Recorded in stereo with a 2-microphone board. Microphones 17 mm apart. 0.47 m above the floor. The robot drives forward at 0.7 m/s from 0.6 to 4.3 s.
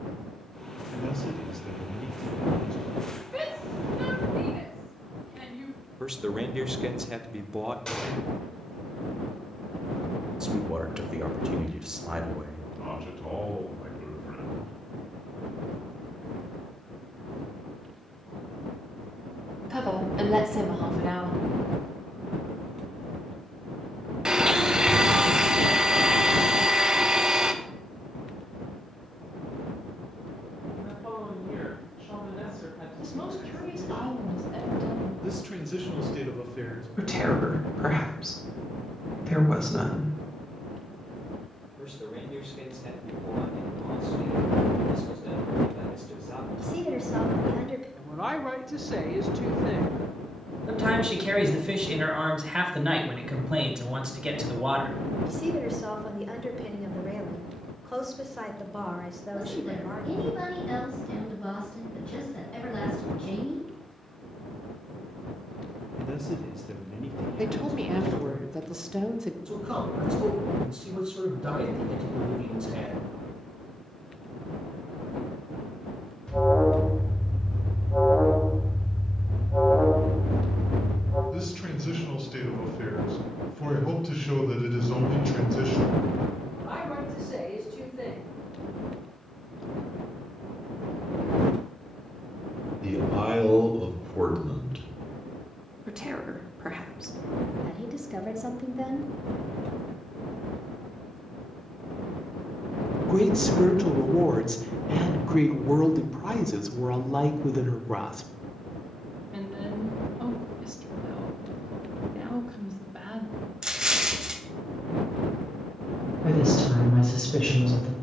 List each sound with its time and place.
0.9 s a man speaking: 25° left (ahead or behind), 1.5 m; by 3.2 s 35° left (ahead or behind), 1.1 m
3.3 s a shout: 15° right (ahead or behind), 2.5 m; by 5.8 s 10° right (ahead or behind), 3 m
6.0 s a man speaking: 20° right (ahead or behind), 0.7 m
7.9 s a gunshot: 40° left (ahead or behind), 1.2 m
10.4 s a man speaking: 35° right (ahead or behind), 1.1 m
12.8 s a man speaking: 55° left (ahead or behind), 4 m
19.7 s a woman speaking: 25° right (ahead or behind), 2.5 m
24.2 s a blender: 40° right (ahead or behind), 0.7 m
30.8 s a woman speaking: 70° left (ahead or behind), 2.5 m
33.0 s a woman speaking: 25° left (ahead or behind), 3 m
35.2 s a man speaking: 15° left (ahead or behind), 1.1 m
37.0 s a woman speaking: 40° left (ahead or behind), 2 m
41.8 s a man speaking: 60° left (ahead or behind), 4.5 m
46.6 s a woman speaking: 25° right (ahead or behind), 2.5 m
48.0 s a woman speaking: 5° right (ahead or behind), 0.7 m
50.7 s a man speaking: 45° right (ahead or behind), 2 m
55.3 s a woman speaking: 5° right (ahead or behind), 1.3 m
59.3 s a woman speaking: 70° left (ahead or behind), 3 m
66.0 s a man speaking: 15° left (ahead or behind), 0.8 m
67.4 s a woman speaking: 25° right (ahead or behind), 0.8 m
69.5 s a man speaking: 60° right (ahead or behind), 2 m
76.3 s an alarm: 55° left (ahead or behind), 3.5 m
81.3 s a man speaking: 35° left (ahead or behind), 2 m
86.5 s a woman speaking: 80° left, 5 m
92.8 s a man speaking: 40° right (ahead or behind), 1.6 m
95.9 s a woman speaking: 35° right (ahead or behind), 1.0 m
97.6 s a woman speaking: 25° right (ahead or behind), 1.1 m
103.1 s a woman speaking: 30° left (ahead or behind), 0.9 m
109.3 s a woman speaking: 45° right (ahead or behind), 1.0 m
113.6 s an explosion: 45° right (ahead or behind), 0.8 m
116.2 s a woman speaking: 55° left (ahead or behind), 1.6 m